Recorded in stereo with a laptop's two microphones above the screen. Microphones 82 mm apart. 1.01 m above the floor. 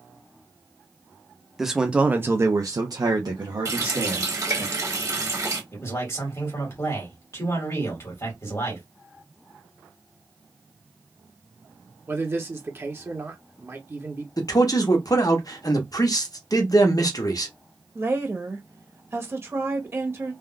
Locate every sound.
1.6 s a man speaking: 5° right (ahead or behind), 0.7 m; by 4.7 s 45° right (ahead or behind), 1.3 m
3.6 s a running tap: 40° right (ahead or behind), 1.2 m
5.7 s a man speaking: 40° left (ahead or behind), 1.7 m
12.1 s a man speaking: 30° right (ahead or behind), 1.0 m
14.4 s a man speaking: 50° left (ahead or behind), 0.9 m
17.9 s a woman speaking: 30° right (ahead or behind), 1.0 m